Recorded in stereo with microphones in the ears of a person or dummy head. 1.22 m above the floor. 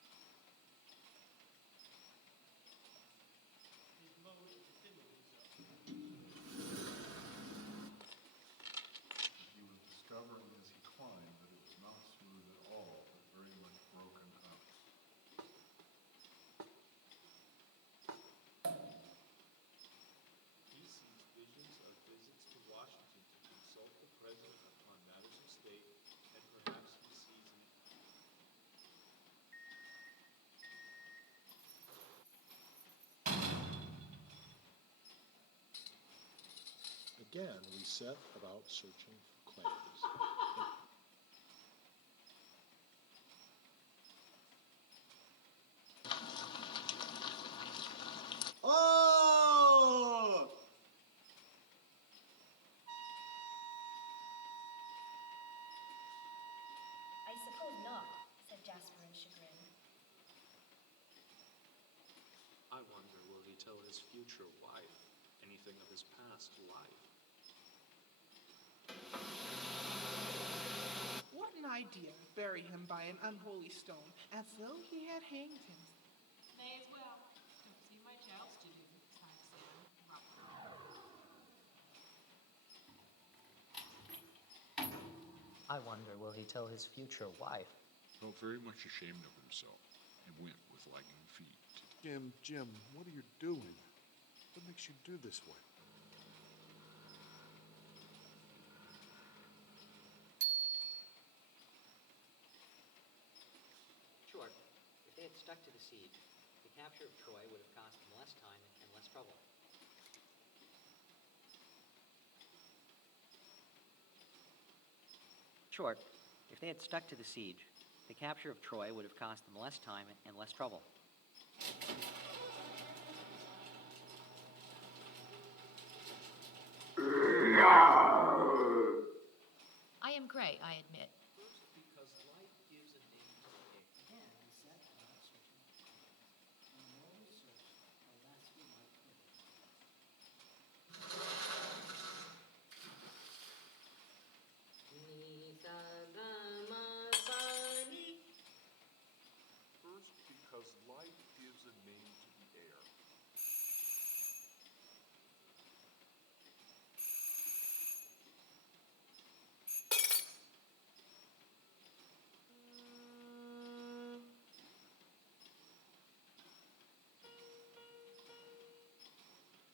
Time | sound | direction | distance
4.0 | a man speaking | 55° right (ahead or behind) | 7.5 m
5.6 | a sliding door | 80° right | 6 m
8.0 | a rattle | 15° right (ahead or behind) | 1.5 m
9.4 | a man speaking | 75° right (ahead or behind) | 6.5 m
15.4 | dishes clattering | 80° right | 1.6 m
18.6 | a pop | 70° right (ahead or behind) | 1.4 m
20.7 | a man speaking | 70° right (ahead or behind) | 3.5 m
26.7 | a cupboard door | 55° right (ahead or behind) | 0.7 m
29.5 | an alarm clock | 50° right (ahead or behind) | 9 m
31.5 | keys jangling | 20° right (ahead or behind) | 9.5 m
33.2 | a door slam | 45° right (ahead or behind) | 6 m
35.7 | a clink | 10° left (ahead or behind) | 1.9 m
37.2 | a man speaking | 25° right (ahead or behind) | 1.1 m
39.6 | laughter | 25° left (ahead or behind) | 0.6 m
46.0 | frying | 25° left (ahead or behind) | 0.8 m
48.6 | a shout | 50° right (ahead or behind) | 1.2 m
52.9 | a trumpet | 85° right | 0.7 m
57.2 | a woman speaking | 15° left (ahead or behind) | 7 m
62.7 | a man speaking | 75° right (ahead or behind) | 3.5 m
68.9 | a hair dryer | centre (ahead or behind) | 0.7 m
71.3 | a woman speaking | 35° right (ahead or behind) | 1.8 m
76.5 | a woman speaking | 85° right | 8.5 m
80.3 | a whoosh | 25° right (ahead or behind) | 1.5 m
82.9 | a door slam | centre (ahead or behind) | 7 m
85.7 | a man speaking | 20° left (ahead or behind) | 0.9 m
88.2 | a man speaking | 55° right (ahead or behind) | 0.8 m
92.0 | a man speaking | 30° left (ahead or behind) | 0.7 m
95.8 | a microwave | 15° right (ahead or behind) | 3 m
100.4 | a bicycle bell | 75° right (ahead or behind) | 4 m
104.3 | a man speaking | 10° left (ahead or behind) | 3.5 m
110.0 | a finger snap | 85° right | 4 m
115.7 | a man speaking | 10° right (ahead or behind) | 0.7 m
121.6 | a squeak | 50° right (ahead or behind) | 2 m
127.0 | a scream | 10° right (ahead or behind) | 2 m
130.0 | a woman speaking | 75° left (ahead or behind) | 0.9 m
131.4 | a man speaking | 50° right (ahead or behind) | 4.5 m
133.9 | a man speaking | 15° right (ahead or behind) | 9 m
140.9 | a sliding door | 80° right | 10 m
142.7 | a splash | 70° right (ahead or behind) | 4 m
144.9 | singing | 15° left (ahead or behind) | 3 m
147.1 | cutlery clinking | 30° left (ahead or behind) | 0.8 m
149.8 | a man speaking | 20° right (ahead or behind) | 1.8 m
153.4 | a doorbell | 5° right (ahead or behind) | 3.5 m
159.9 | breaking glass | 10° left (ahead or behind) | 3 m
162.5 | a violin | 55° right (ahead or behind) | 2 m
167.2 | a piano | 10° right (ahead or behind) | 6 m